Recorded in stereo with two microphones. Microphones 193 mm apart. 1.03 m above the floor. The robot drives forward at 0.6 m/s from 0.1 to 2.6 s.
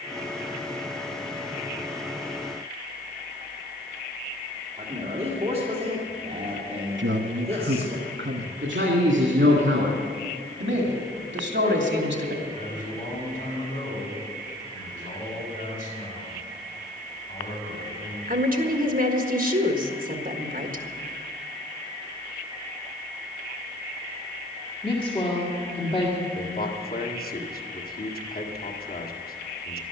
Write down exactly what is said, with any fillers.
Ja, stimmt. Kann The Chinese use no power. To me, the story seems to go. It was a long time ago. It was all past now. However, when I'm returning His Majesty's shoes, said Button-Bright. Maxwell and Bacon. They fought for ensuits with huge peg-top trousers and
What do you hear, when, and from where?
4.8 s a man speaking: 35° right (ahead or behind), 2.5 m
7.0 s a man speaking: 75° right (ahead or behind), 1.1 m
8.6 s a man speaking: 85° right, 2.0 m
10.6 s a man speaking: 70° right (ahead or behind), 2.5 m
12.4 s a man speaking: 40° left (ahead or behind), 6 m
18.3 s a woman speaking: 45° right (ahead or behind), 1.5 m
24.8 s a woman speaking: 25° left (ahead or behind), 2 m
26.4 s a man speaking: 50° left (ahead or behind), 1.7 m